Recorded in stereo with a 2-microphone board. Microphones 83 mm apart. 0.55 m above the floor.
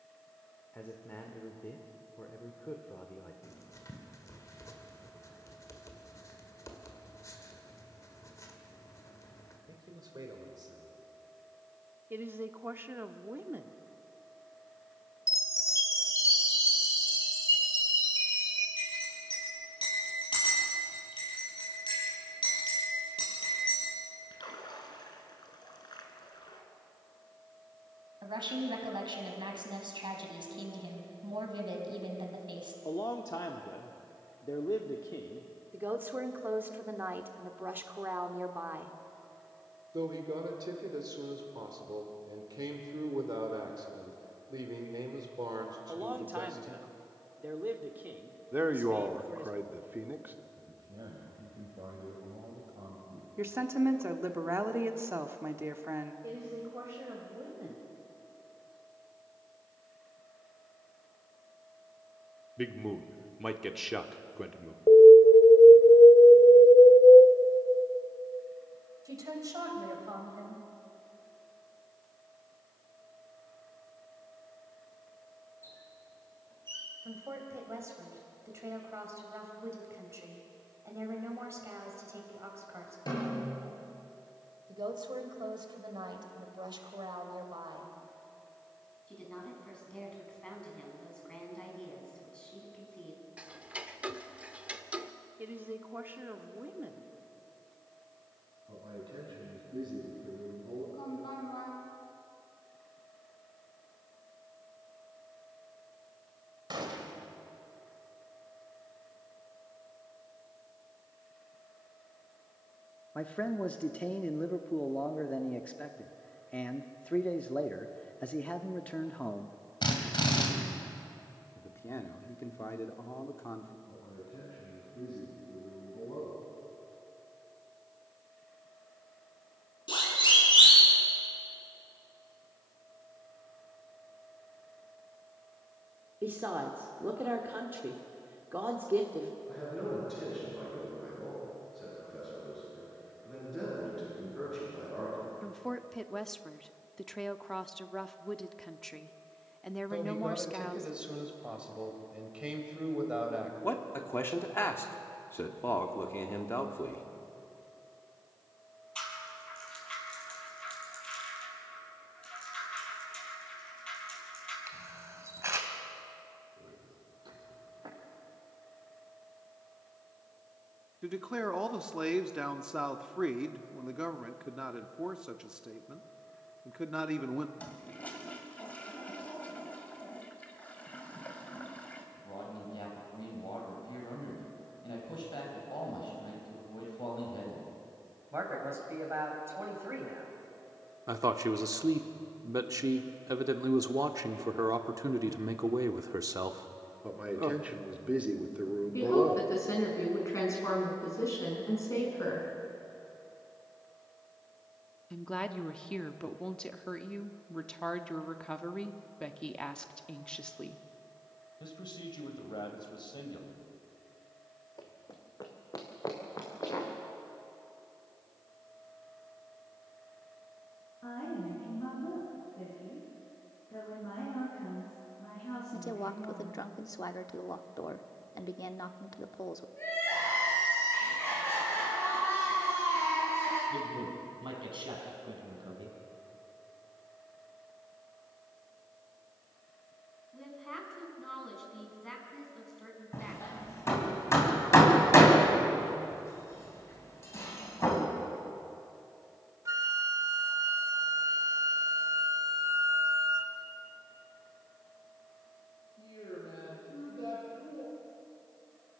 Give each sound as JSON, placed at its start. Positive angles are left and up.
{"t": 0.7, "sound": "a man speaking", "side_deg": 25, "distance_m": 1.4}
{"t": 3.4, "sound": "writing", "side_deg": 40, "distance_m": 2.0}
{"t": 9.7, "sound": "a man speaking", "side_deg": -55, "distance_m": 2.5}
{"t": 12.1, "sound": "a woman speaking", "side_deg": -30, "distance_m": 0.8}
{"t": 15.3, "sound": "a chime", "side_deg": 40, "distance_m": 3.5}
{"t": 18.8, "sound": "a clink", "side_deg": 70, "distance_m": 7.5}
{"t": 24.3, "sound": "a splash", "side_deg": 65, "distance_m": 2.0}
{"t": 28.2, "sound": "a woman speaking", "side_deg": -75, "distance_m": 3.5}
{"t": 32.9, "sound": "a man speaking", "side_deg": 45, "distance_m": 1.0}
{"t": 35.7, "sound": "a woman speaking", "side_deg": -25, "distance_m": 1.4}
{"t": 39.9, "sound": "a man speaking", "side_deg": -55, "distance_m": 1.8}
{"t": 45.9, "sound": "a man speaking", "side_deg": -25, "distance_m": 1.3}
{"t": 48.5, "sound": "a man speaking", "side_deg": -25, "distance_m": 1.1}
{"t": 50.6, "sound": "a man speaking", "side_deg": -55, "distance_m": 2.5}
{"t": 53.4, "sound": "a woman speaking", "side_deg": -30, "distance_m": 1.1}
{"t": 56.2, "sound": "a woman speaking", "side_deg": -40, "distance_m": 2.5}
{"t": 62.6, "sound": "a man speaking", "side_deg": -5, "distance_m": 0.9}
{"t": 64.9, "sound": "an alarm", "side_deg": 70, "distance_m": 2.0}
{"t": 69.0, "sound": "a woman speaking", "side_deg": -50, "distance_m": 3.5}
{"t": 75.6, "sound": "a squeak", "side_deg": 30, "distance_m": 3.0}
{"t": 77.0, "sound": "a woman speaking", "side_deg": -35, "distance_m": 3.5}
{"t": 83.1, "sound": "a snare drum", "side_deg": 60, "distance_m": 7.5}
{"t": 84.7, "sound": "a woman speaking", "side_deg": -70, "distance_m": 2.5}
{"t": 89.1, "sound": "a woman speaking", "side_deg": 15, "distance_m": 5.0}
{"t": 93.4, "sound": "ticking", "side_deg": -15, "distance_m": 0.9}
{"t": 95.4, "sound": "a woman speaking", "side_deg": -25, "distance_m": 1.4}
{"t": 98.7, "sound": "a man speaking", "side_deg": -75, "distance_m": 4.0}
{"t": 100.9, "sound": "a woman speaking", "side_deg": 70, "distance_m": 5.5}
{"t": 106.7, "sound": "a gunshot", "side_deg": -65, "distance_m": 2.0}
{"t": 113.2, "sound": "a man speaking", "side_deg": 15, "distance_m": 0.7}
{"t": 119.8, "sound": "a drill", "side_deg": 70, "distance_m": 3.0}
{"t": 121.5, "sound": "a man speaking", "side_deg": 35, "distance_m": 1.2}
{"t": 123.9, "sound": "a man speaking", "side_deg": 80, "distance_m": 4.0}
{"t": 129.9, "sound": "a siren", "side_deg": 80, "distance_m": 5.5}
{"t": 136.2, "sound": "a woman speaking", "side_deg": -25, "distance_m": 1.4}
{"t": 139.5, "sound": "a man speaking", "side_deg": 5, "distance_m": 9.5}
{"t": 145.4, "sound": "a woman speaking", "side_deg": 5, "distance_m": 0.7}
{"t": 149.9, "sound": "a man speaking", "side_deg": -15, "distance_m": 3.0}
{"t": 153.6, "sound": "a man speaking", "side_deg": 30, "distance_m": 1.5}
{"t": 158.9, "sound": "a rattle", "side_deg": 10, "distance_m": 4.5}
{"t": 164.7, "sound": "a camera shutter", "side_deg": -35, "distance_m": 2.0}
{"t": 166.6, "sound": "footsteps", "side_deg": -65, "distance_m": 5.0}
{"t": 171.0, "sound": "a man speaking", "side_deg": -10, "distance_m": 0.7}
{"t": 177.6, "sound": "a toilet flushing", "side_deg": 20, "distance_m": 2.0}
{"t": 182.1, "sound": "a man speaking", "side_deg": 70, "distance_m": 3.0}
{"t": 188.3, "sound": "a man speaking", "side_deg": -30, "distance_m": 4.0}
{"t": 191.1, "sound": "a man speaking", "side_deg": -45, "distance_m": 0.9}
{"t": 197.0, "sound": "a man speaking", "side_deg": -15, "distance_m": 1.6}
{"t": 198.9, "sound": "a woman speaking", "side_deg": 40, "distance_m": 4.5}
{"t": 205.1, "sound": "a woman speaking", "side_deg": 10, "distance_m": 0.7}
{"t": 211.6, "sound": "a man speaking", "side_deg": 70, "distance_m": 2.5}
{"t": 214.8, "sound": "running footsteps", "side_deg": 55, "distance_m": 1.8}
{"t": 221.0, "sound": "a woman speaking", "side_deg": 45, "distance_m": 6.0}
{"t": 225.7, "sound": "a woman speaking", "side_deg": 45, "distance_m": 0.9}
{"t": 229.8, "sound": "crying", "side_deg": 35, "distance_m": 9.5}
{"t": 233.7, "sound": "a man speaking", "side_deg": -80, "distance_m": 4.5}
{"t": 240.3, "sound": "a woman speaking", "side_deg": 5, "distance_m": 4.5}
{"t": 243.1, "sound": "hammering", "side_deg": 35, "distance_m": 3.0}
{"t": 249.7, "sound": "a flute", "side_deg": -45, "distance_m": 1.7}
{"t": 256.0, "sound": "a woman speaking", "side_deg": 70, "distance_m": 8.5}